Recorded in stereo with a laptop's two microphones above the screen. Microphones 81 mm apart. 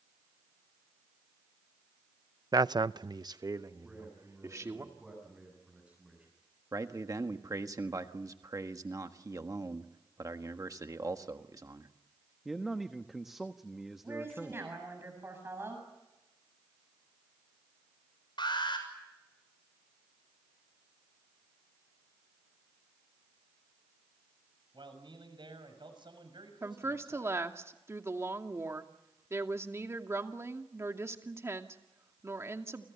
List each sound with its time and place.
2.5 s a man speaking: 45° right (ahead or behind), 0.6 m; by 4.8 s 35° right (ahead or behind), 2.5 m
3.8 s a man speaking: 10° right (ahead or behind), 8 m
6.7 s a man speaking: 45° right (ahead or behind), 1.4 m
12.4 s a man speaking: 5° right (ahead or behind), 1.2 m
14.0 s a woman speaking: 30° right (ahead or behind), 7.5 m
18.4 s an alarm: 65° left (ahead or behind), 6.5 m
24.7 s a man speaking: 70° right (ahead or behind), 6.5 m
26.6 s a woman speaking: 30° right (ahead or behind), 2.5 m